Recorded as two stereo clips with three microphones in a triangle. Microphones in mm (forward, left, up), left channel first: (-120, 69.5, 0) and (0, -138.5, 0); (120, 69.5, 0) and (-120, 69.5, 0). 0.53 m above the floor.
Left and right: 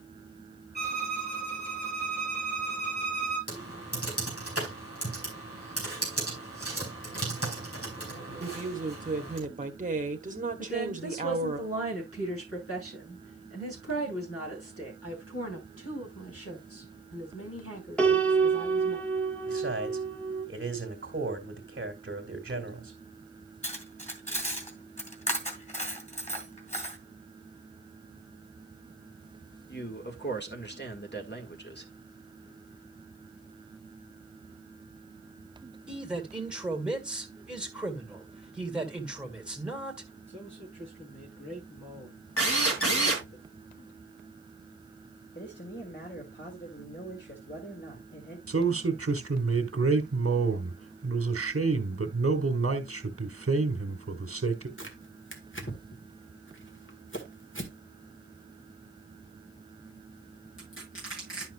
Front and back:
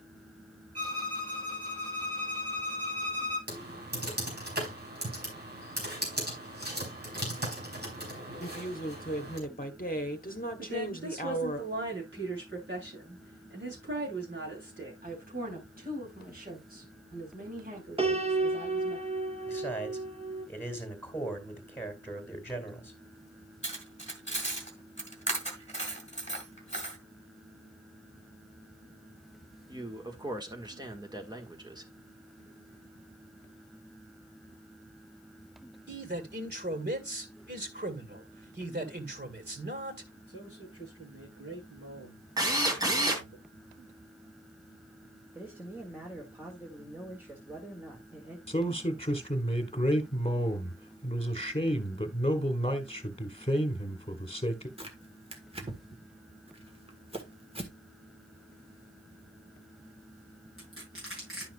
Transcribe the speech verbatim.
Refusal to admit it by day does not but change the this hour. This wasn't the line of Peter's profession, and his pride was not at stake. I have torn up two of my shirts and as many handkerchiefs as I was meant. Besides, it is in accord with the character of their generals. You, of course, understand the dead languages. He that intromits is criminal. He that intromits not... So Sir Tristram made great moan. It is to me a matter of positively no interest whether or not it had... So Sir Tristram made great moan, and was ashamed, but noble knights should defame him for the sake of...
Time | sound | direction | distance
0.8 | a violin | straight behind | 4.5 m
3.5 | typing on a keyboard | 135° left | 4.5 m
8.4 | a woman speaking | 25° right | 1.0 m
10.6 | a woman speaking | 145° left | 6.5 m
15.0 | a woman speaking | 130° left | 4 m
18.0 | a piano | 160° right | 1.4 m
19.5 | a man speaking | 75° right | 1.8 m
23.6 | cutlery clinking | 60° left | 1.8 m
29.7 | a man speaking | 115° left | 1.6 m
35.9 | a man speaking | 145° right | 2 m
40.3 | a man speaking | 155° left | 9.5 m
42.4 | a drill | 105° left | 2.5 m
45.4 | a man speaking | 100° left | 1.9 m
48.5 | a man speaking | 65° right | 1.6 m
54.8 | tearing paper | 120° left | 1.6 m
60.6 | crushing | 150° left | 8 m